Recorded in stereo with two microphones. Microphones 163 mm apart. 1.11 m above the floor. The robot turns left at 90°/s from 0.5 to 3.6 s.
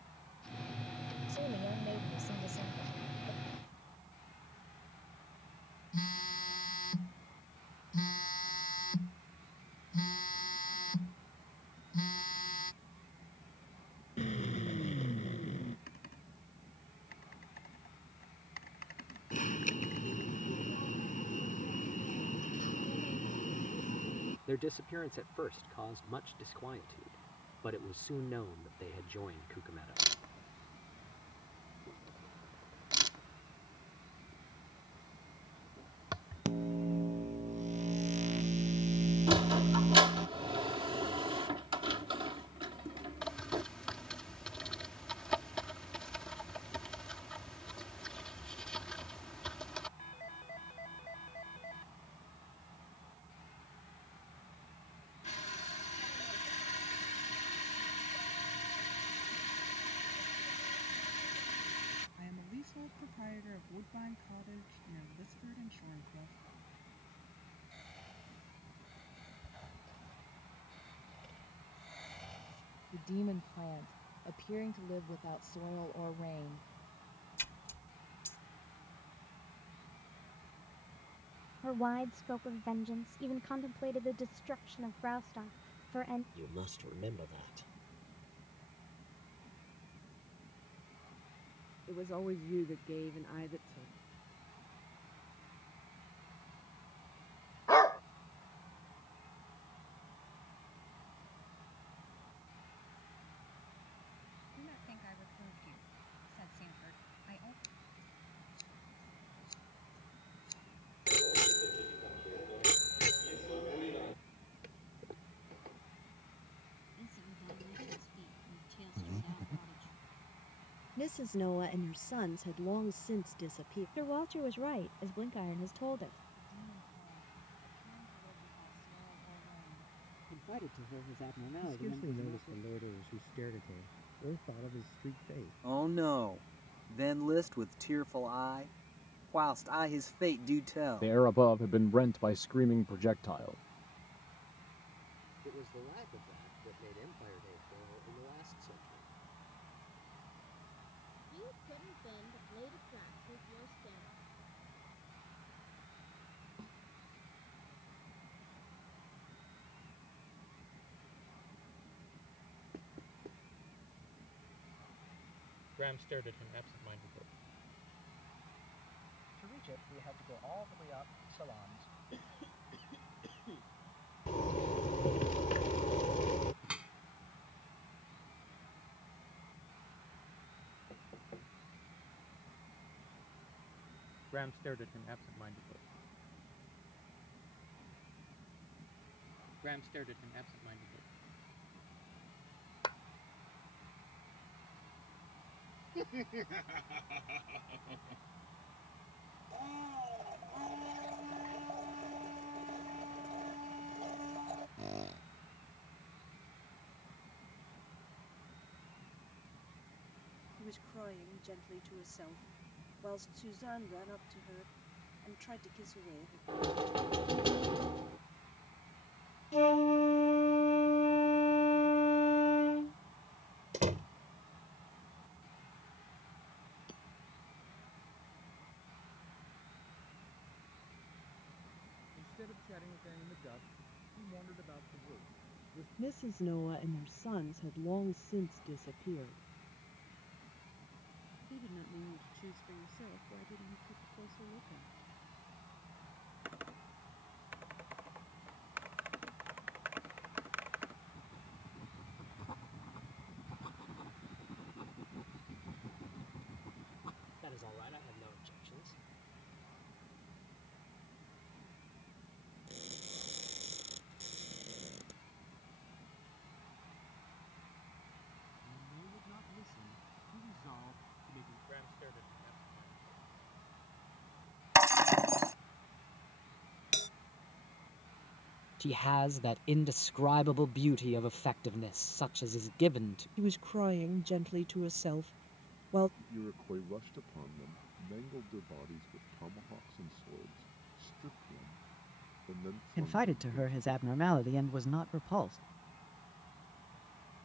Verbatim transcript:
So Neon made missing December. But Their disappearance at first caused much disquietude, but it was soon known that they had joined Cucumetto. I am a leasehold proprietor of Woodbine Cottage near Lisford and Shorncliffe. The demon plant, appearing to live without soil or rain. Her wide scope of vengeance even contemplated the destruction of Graustark for an- You must remember that. It was always you that gave and I that took. Do not think I reproved you, said Sanford. I only... Instantly bounded to his feet and the tail streamed down the cottage. Missus Noah and her sons had long since disappeared. Sir Walter was right, as Blinkiron has told us. The demon plant, appearing to live without soil or rain. He confided to her his abnormality. He scarcely noticed the loiterers who stared at him, or thought of his streaked face. Oh no, then list with tearful eye, whilst I his fate do tell. The air above had been rent by screaming projectile. It was the lack of that that made Empire Day fail in the last century. You couldn't bend a blade of grass with your stem. Graham stared at him absent-mindedly. To reach it, we had to go all the way up salons. Graham stared at him absent-mindedly. Graham stared at him absent-mindedly. He was crying gently to herself, whilst Suzanne ran up to her and tried to kiss away her. Instead of chatting with them in the dusk, he wandered about the woods. With Missus Noah and her sons had long since disappeared. He did not know you to choose for yourself. Why didn't you keep a closer lookout? That is all right. I have no objections. When they would not listen, he resolved to make a... Graham stared at him absent-mindedly. She has that indescribable beauty of effectiveness, such as is given to... He was crying gently to herself, while the Iroquois rushed upon them, mangled their bodies with tomahawks and swords, stripped them, and then... Confided to her his abnormality and was not repulsed.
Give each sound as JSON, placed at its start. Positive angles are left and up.
{"t": 1.3, "sound": "a woman speaking", "azimuth_deg": -45}
{"t": 5.9, "sound": "a phone buzzing", "side_deg": 60}
{"t": 14.2, "sound": "a drill", "side_deg": 50}
{"t": 15.9, "sound": "typing on a keyboard", "side_deg": 85}
{"t": 19.3, "sound": "an alarm", "side_deg": 55}
{"t": 24.5, "sound": "a man speaking", "side_deg": 10}
{"t": 30.0, "sound": "a camera shutter", "side_deg": -25}
{"t": 36.5, "sound": "a microwave", "side_deg": -50}
{"t": 39.3, "sound": "a sliding door", "side_deg": -35}
{"t": 43.2, "sound": "a bird", "side_deg": 5}
{"t": 50.0, "sound": "a phone ringing", "side_deg": 55}
{"t": 55.2, "sound": "crushing", "side_deg": 45}
{"t": 62.2, "sound": "a woman speaking", "side_deg": -85}
{"t": 67.7, "sound": "whispering", "side_deg": 5}
{"t": 72.9, "sound": "a woman speaking", "side_deg": 70}
{"t": 77.4, "sound": "a splash", "side_deg": 15}
{"t": 81.6, "sound": "a woman speaking", "side_deg": 0}
{"t": 86.3, "sound": "a man speaking", "side_deg": -50}
{"t": 91.9, "sound": "a woman speaking", "side_deg": 15}
{"t": 97.7, "sound": "a dog barking", "side_deg": 20}
{"t": 104.6, "sound": "a woman speaking", "side_deg": 85}
{"t": 107.6, "sound": "scissors", "side_deg": 25}
{"t": 111.1, "sound": "a bicycle bell", "side_deg": 55}
{"t": 114.6, "sound": "a toilet flushing", "side_deg": -80}
{"t": 117.0, "sound": "a woman speaking", "side_deg": 40}
{"t": 119.0, "sound": "breathing", "side_deg": -20}
{"t": 121.0, "sound": "a woman speaking", "side_deg": 60}
{"t": 124.0, "sound": "a woman speaking", "side_deg": 45}
{"t": 126.3, "sound": "a woman speaking", "side_deg": 60}
{"t": 130.3, "sound": "a man speaking", "side_deg": 70}
{"t": 131.6, "sound": "a man speaking", "side_deg": 55}
{"t": 135.6, "sound": "a man speaking", "side_deg": -20}
{"t": 141.0, "sound": "a man speaking", "side_deg": 25}
{"t": 145.4, "sound": "a man speaking", "side_deg": -80}
{"t": 151.3, "sound": "a woman speaking", "side_deg": 30}
{"t": 156.6, "sound": "a snare drum", "side_deg": -30}
{"t": 162.7, "sound": "knocking", "side_deg": -80}
{"t": 165.8, "sound": "a man speaking", "side_deg": -60}
{"t": 169.4, "sound": "a man speaking", "side_deg": -10}
{"t": 172.1, "sound": "a cough", "side_deg": 50}
{"t": 174.3, "sound": "a zipper", "side_deg": 55}
{"t": 176.6, "sound": "dripping", "side_deg": -5}
{"t": 180.9, "sound": "knocking", "side_deg": 40}
{"t": 184.3, "sound": "a man speaking", "side_deg": 15}
{"t": 189.6, "sound": "a man speaking", "side_deg": -80}
{"t": 192.8, "sound": "a clap", "side_deg": 30}
{"t": 195.9, "sound": "laughter", "side_deg": -70}
{"t": 199.5, "sound": "a blender", "side_deg": -55}
{"t": 204.8, "sound": "a squeak", "side_deg": -40}
{"t": 210.6, "sound": "a woman speaking", "side_deg": 0}
{"t": 216.5, "sound": "knocking", "side_deg": -35}
{"t": 219.5, "sound": "a flute", "side_deg": 45}
{"t": 223.7, "sound": "a door slam", "side_deg": -50}
{"t": 226.9, "sound": "hammering", "side_deg": 30}
{"t": 232.2, "sound": "a man speaking", "side_deg": 0}
{"t": 236.0, "sound": "a woman speaking", "side_deg": 40}
{"t": 241.5, "sound": "a woman speaking", "side_deg": 55}
{"t": 246.4, "sound": "typing on a keyboard", "side_deg": -15}
{"t": 251.1, "sound": "writing", "side_deg": 35}
{"t": 257.4, "sound": "a man speaking", "side_deg": 35}
{"t": 262.7, "sound": "crushing", "side_deg": -45}
{"t": 268.6, "sound": "a man speaking", "side_deg": 25}
{"t": 271.7, "sound": "a man speaking", "side_deg": 70}
{"t": 274.8, "sound": "breaking glass", "side_deg": -20}
{"t": 276.9, "sound": "a bell", "side_deg": 50}
{"t": 278.8, "sound": "a man speaking", "side_deg": 40}
{"t": 283.4, "sound": "a woman speaking", "side_deg": -45}
{"t": 286.2, "sound": "a man speaking", "side_deg": -30}
{"t": 293.0, "sound": "a man speaking", "side_deg": -5}